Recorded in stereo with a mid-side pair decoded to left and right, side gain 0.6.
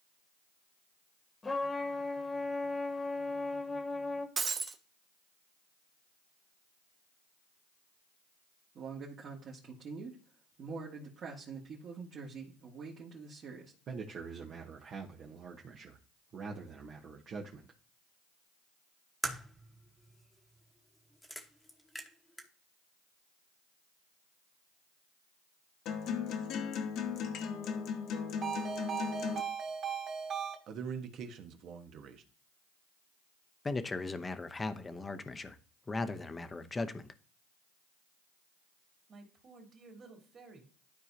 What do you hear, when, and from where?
1.4 s a trumpet: 20° left, 1.3 m
4.4 s breaking glass: 30° right, 1.0 m
8.8 s a man speaking: 45° right, 1.9 m
13.9 s a man speaking: 45° right, 1.0 m
19.2 s a crack: 5° left, 1.2 m
25.9 s a guitar: 60° left, 1.2 m
28.4 s a ringtone: 50° right, 3 m
30.7 s a man speaking: 55° right, 1.2 m
33.6 s a man speaking: 20° left, 0.8 m
39.1 s a man speaking: 40° right, 3 m